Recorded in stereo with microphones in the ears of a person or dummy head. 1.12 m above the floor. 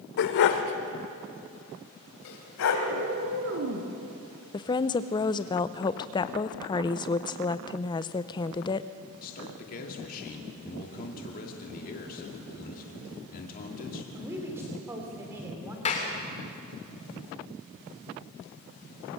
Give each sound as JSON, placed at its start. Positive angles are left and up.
{"t": 0.2, "sound": "a dog barking", "side_deg": 65, "distance_m": 1.4}
{"t": 2.9, "sound": "a cat meowing", "side_deg": -60, "distance_m": 2.5}
{"t": 4.5, "sound": "a woman speaking", "side_deg": 20, "distance_m": 0.6}
{"t": 9.2, "sound": "a man speaking", "side_deg": 55, "distance_m": 2.5}
{"t": 14.1, "sound": "a woman speaking", "side_deg": -15, "distance_m": 3.0}
{"t": 15.8, "sound": "a clap", "side_deg": 30, "distance_m": 2.5}